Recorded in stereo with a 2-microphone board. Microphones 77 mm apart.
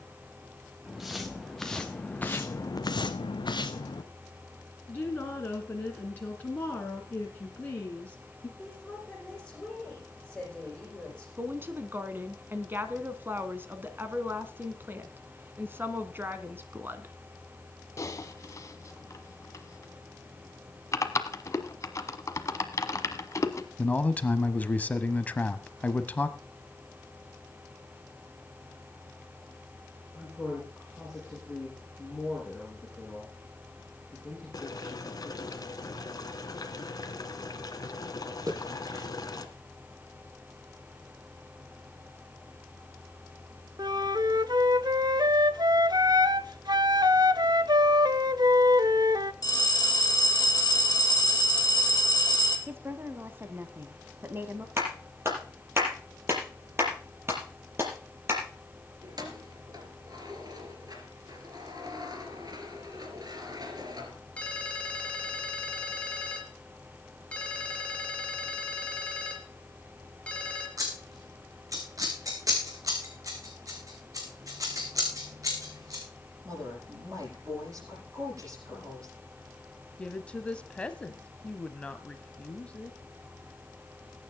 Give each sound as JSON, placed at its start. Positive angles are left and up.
{"t": 0.8, "sound": "footsteps", "side_deg": -5, "distance_m": 3.0}
{"t": 4.9, "sound": "a woman speaking", "side_deg": 20, "distance_m": 2.0}
{"t": 8.6, "sound": "a woman speaking", "side_deg": 10, "distance_m": 10.0}
{"t": 11.4, "sound": "a woman speaking", "side_deg": -30, "distance_m": 1.6}
{"t": 18.0, "sound": "typing on a keyboard", "side_deg": 40, "distance_m": 1.3}
{"t": 23.8, "sound": "a man speaking", "side_deg": 20, "distance_m": 1.0}
{"t": 30.1, "sound": "a woman speaking", "side_deg": 5, "distance_m": 7.0}
{"t": 34.5, "sound": "boiling", "side_deg": 55, "distance_m": 1.6}
{"t": 38.5, "sound": "a splash", "side_deg": -55, "distance_m": 5.0}
{"t": 43.8, "sound": "a flute", "side_deg": -70, "distance_m": 0.6}
{"t": 49.4, "sound": "a bell", "side_deg": 55, "distance_m": 2.5}
{"t": 52.7, "sound": "a woman speaking", "side_deg": -30, "distance_m": 1.0}
{"t": 54.8, "sound": "a clap", "side_deg": -35, "distance_m": 5.5}
{"t": 59.0, "sound": "keys jangling", "side_deg": -60, "distance_m": 3.0}
{"t": 64.4, "sound": "a ringtone", "side_deg": 15, "distance_m": 3.0}
{"t": 70.8, "sound": "scissors", "side_deg": -50, "distance_m": 3.5}
{"t": 76.5, "sound": "a woman speaking", "side_deg": -50, "distance_m": 8.5}
{"t": 80.0, "sound": "a woman speaking", "side_deg": 15, "distance_m": 1.0}